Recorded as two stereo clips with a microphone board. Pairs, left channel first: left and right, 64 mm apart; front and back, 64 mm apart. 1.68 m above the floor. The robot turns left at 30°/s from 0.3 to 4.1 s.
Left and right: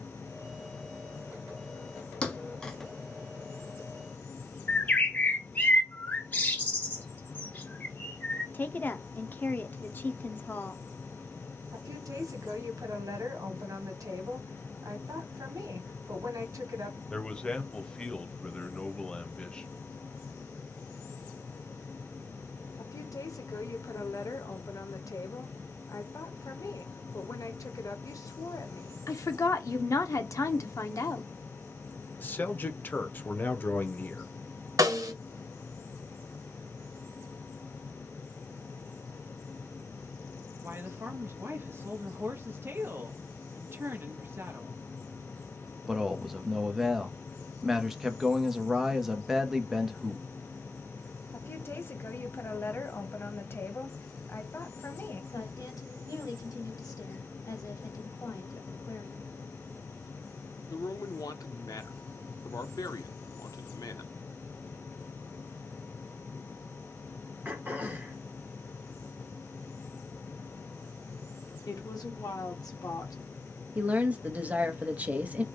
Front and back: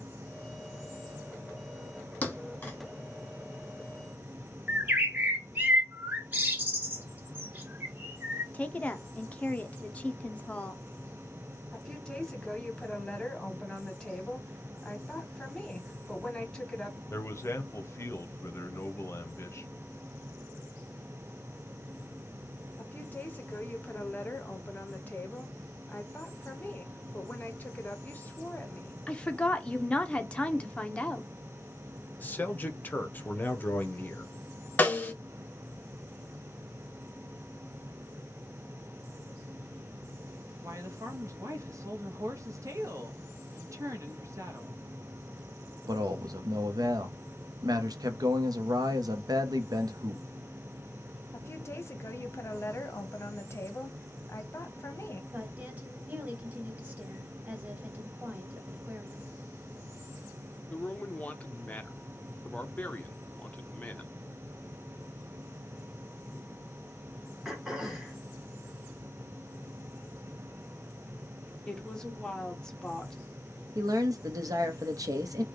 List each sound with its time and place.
2.2 s a thud: 30° left, 1.2 m; by 2.8 s 15° left, 1.2 m
4.7 s a bird: 140° left, 1.0 m
8.5 s a woman speaking: 55° left, 0.6 m
11.7 s a woman speaking: 75° right, 1.3 m
17.1 s a man speaking: 20° left, 0.8 m
22.8 s a woman speaking: 60° left, 0.9 m
29.1 s a woman speaking: 70° left, 0.7 m
32.2 s a man speaking: 45° left, 0.7 m
34.8 s a snare drum: 65° right, 0.7 m
40.6 s a woman speaking: 145° right, 0.9 m
45.9 s a man speaking: 175° right, 0.8 m
51.3 s a woman speaking: 40° left, 0.9 m
55.3 s a woman speaking: 115° left, 1.8 m
60.7 s a man speaking: 65° left, 0.7 m
67.5 s throat clearing: 110° right, 1.3 m
71.7 s a woman speaking: 80° left, 1.0 m
73.8 s a woman speaking: 155° right, 0.9 m